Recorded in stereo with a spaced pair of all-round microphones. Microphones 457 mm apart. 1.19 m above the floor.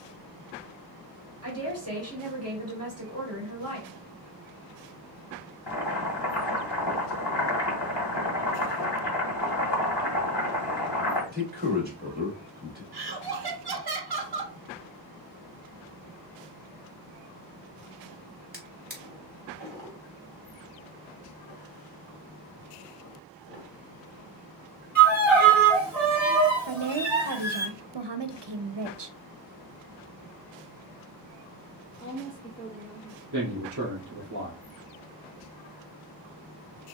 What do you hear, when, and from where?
1.4 s a woman speaking: 30° right (ahead or behind), 1.6 m
5.7 s boiling: 60° left (ahead or behind), 1.5 m
11.3 s a man speaking: 20° right (ahead or behind), 1.5 m
12.9 s laughter: 55° right (ahead or behind), 0.6 m
18.5 s a drawer: 20° right (ahead or behind), 3 m
24.9 s a violin: 5° right (ahead or behind), 3 m
26.7 s a woman speaking: 65° right (ahead or behind), 0.6 m
32.0 s a woman speaking: 10° left (ahead or behind), 0.9 m
33.3 s a man speaking: 45° right (ahead or behind), 2 m